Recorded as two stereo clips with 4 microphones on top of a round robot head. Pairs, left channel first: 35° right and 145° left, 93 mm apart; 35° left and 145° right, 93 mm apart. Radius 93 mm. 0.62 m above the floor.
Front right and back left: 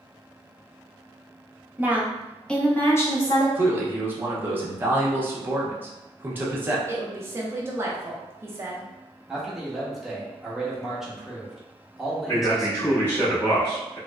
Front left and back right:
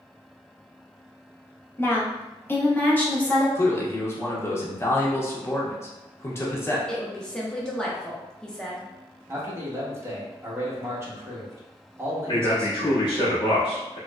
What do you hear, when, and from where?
1.8 s a woman speaking: 85° left, 0.8 m; by 3.5 s 35° right, 0.9 m
3.5 s a man speaking: 85° left, 0.8 m
6.9 s a woman speaking: 110° left, 0.6 m
9.3 s a man speaking: 135° right, 1.0 m
12.3 s a man speaking: 25° left, 1.1 m